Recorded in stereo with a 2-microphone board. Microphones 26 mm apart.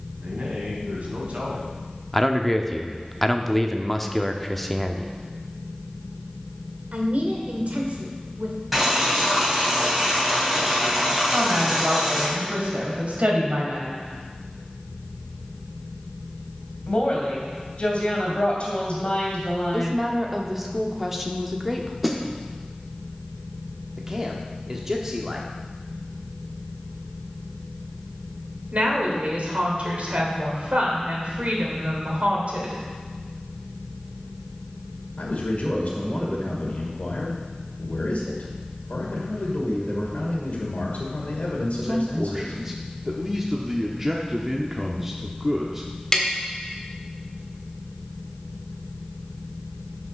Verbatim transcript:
Nay, nay, there's no telling. I don't agree with you. I don't believe in muscular Christianity. I mean it intensely with... I'll manage well for stones have studied my manner. Morally, Josiana brought to one's mind the line... This matter of the school question was a great... The camp is gypsy-like. Nowadays, haunters have more fun and freedom than the haunted. I was rejoiced when one of the company inquired, "Where is it?" For I could hardly believe they were founding these remarks upon the evidence of some portions, at least of the objective incomes of goods.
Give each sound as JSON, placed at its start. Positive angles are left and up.
{"t": 0.2, "sound": "a man speaking", "side_deg": -55, "distance_m": 3.0}
{"t": 2.1, "sound": "a man speaking", "side_deg": 5, "distance_m": 0.6}
{"t": 6.9, "sound": "a woman speaking", "side_deg": -60, "distance_m": 1.8}
{"t": 8.7, "sound": "boiling", "side_deg": -5, "distance_m": 3.0}
{"t": 11.3, "sound": "a woman speaking", "side_deg": -60, "distance_m": 2.5}
{"t": 16.9, "sound": "a woman speaking", "side_deg": 45, "distance_m": 2.5}
{"t": 19.7, "sound": "a woman speaking", "side_deg": -10, "distance_m": 1.0}
{"t": 22.0, "sound": "a snare drum", "side_deg": -5, "distance_m": 1.0}
{"t": 24.0, "sound": "a man speaking", "side_deg": -20, "distance_m": 1.0}
{"t": 28.7, "sound": "a woman speaking", "side_deg": -55, "distance_m": 2.5}
{"t": 35.2, "sound": "a man speaking", "side_deg": 60, "distance_m": 1.7}
{"t": 41.8, "sound": "a man speaking", "side_deg": -15, "distance_m": 0.9}
{"t": 46.1, "sound": "tapping", "side_deg": 20, "distance_m": 1.5}